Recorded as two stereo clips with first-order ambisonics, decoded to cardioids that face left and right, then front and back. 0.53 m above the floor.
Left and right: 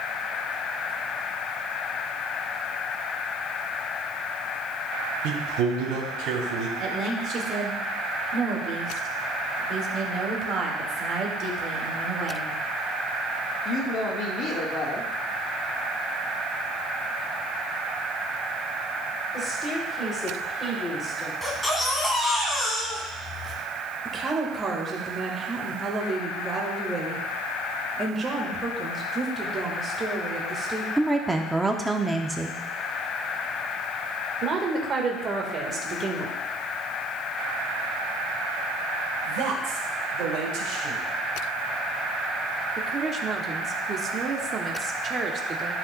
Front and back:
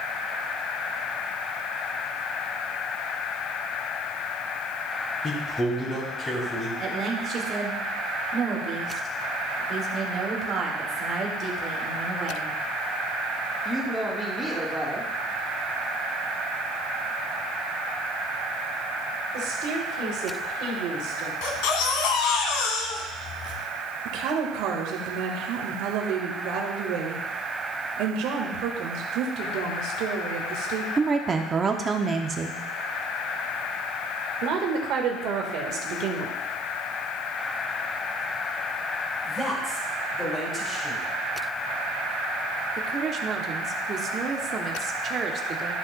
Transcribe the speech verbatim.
He pulled it up carefully. At length she said, "No, Beast." Beast made no reply, but sighed deeply and went away. You know me neither, brother. The staircase of Pavenston. The cattle cars of the Manhattan elevated rattled away, and John Perkins drifted down the stairway of the station. Come right back, or I'll tell Mamsie. Not in the crowded thoroughfares to begin with. That's the way to shoot. The Kurish Mountains, whose snowy summits cherished the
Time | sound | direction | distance
5.2 | a man speaking | 75° right | 2.5 m
6.8 | a woman speaking | 130° right | 1.7 m
13.7 | a woman speaking | 95° left | 1.4 m
19.3 | a woman speaking | 160° left | 2.5 m
21.4 | a baby crying | 10° left | 1.4 m
24.1 | a woman speaking | 160° right | 1.7 m
31.0 | a woman speaking | 160° right | 0.6 m
34.4 | a woman speaking | 145° right | 1.6 m
39.2 | a man speaking | 75° right | 2.5 m
42.8 | a woman speaking | 140° right | 0.9 m